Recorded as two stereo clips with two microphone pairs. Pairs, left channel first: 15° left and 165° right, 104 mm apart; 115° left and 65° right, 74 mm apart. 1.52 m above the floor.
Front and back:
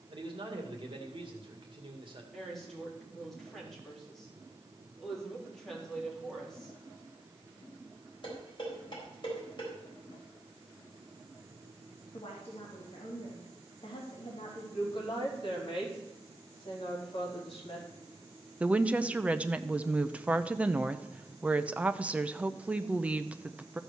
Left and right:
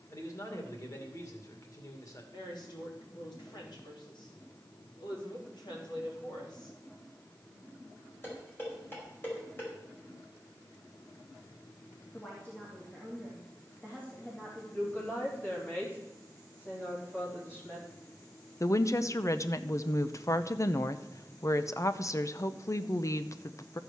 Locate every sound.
0.1 s a man speaking: 155° left, 2 m
2.3 s a woman speaking: 100° left, 3 m
8.2 s dishes clattering: 55° left, 4.5 m
12.1 s a woman speaking: 40° left, 2.5 m
14.7 s a woman speaking: 50° left, 4.5 m
18.6 s a woman speaking: 120° left, 0.5 m